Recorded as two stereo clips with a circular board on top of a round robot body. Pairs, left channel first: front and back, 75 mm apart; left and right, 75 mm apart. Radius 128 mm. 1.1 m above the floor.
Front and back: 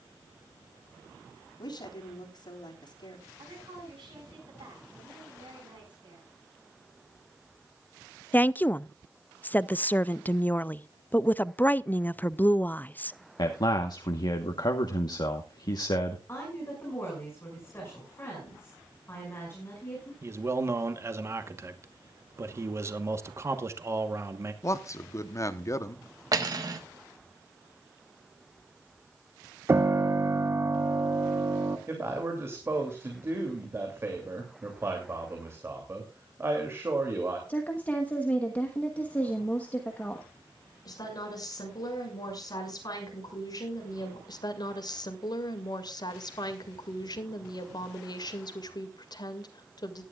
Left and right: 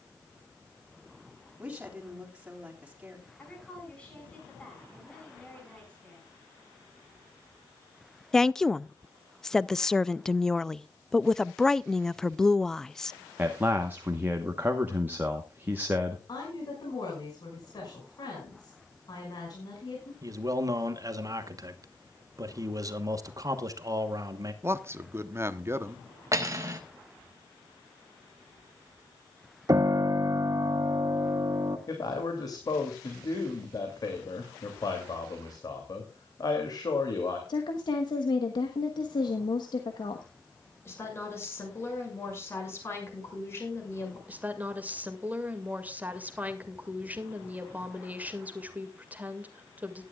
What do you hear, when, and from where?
1.6 s a woman speaking: 15° right, 3.5 m
3.4 s a woman speaking: 170° left, 9 m
8.3 s a woman speaking: 15° left, 0.5 m
13.4 s a man speaking: 25° right, 1.2 m
16.3 s a woman speaking: 60° left, 6 m
20.2 s a man speaking: 130° right, 1.2 m
24.6 s a man speaking: 40° right, 1.0 m
26.3 s cutlery clinking: 140° right, 1.4 m
29.7 s a piano: 130° right, 1.2 m
31.9 s a man speaking: 125° left, 2.5 m
37.5 s a woman speaking: 70° left, 1.3 m
40.9 s a woman speaking: 35° left, 6 m
44.3 s a woman speaking: 20° right, 2 m